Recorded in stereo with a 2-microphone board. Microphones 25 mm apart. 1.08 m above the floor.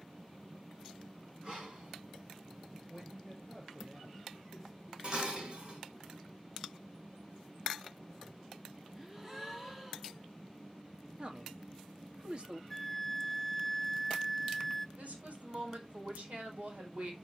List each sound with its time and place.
1.4 s breathing: 30° right (ahead or behind), 4 m
2.9 s a woman speaking: centre (ahead or behind), 6 m
5.0 s dishes clattering: 40° right (ahead or behind), 3 m
8.9 s a gasp: 10° right (ahead or behind), 2.0 m
11.2 s a man speaking: 40° right (ahead or behind), 2 m
12.7 s a flute: 5° left (ahead or behind), 0.8 m
15.0 s a woman speaking: 60° right (ahead or behind), 5 m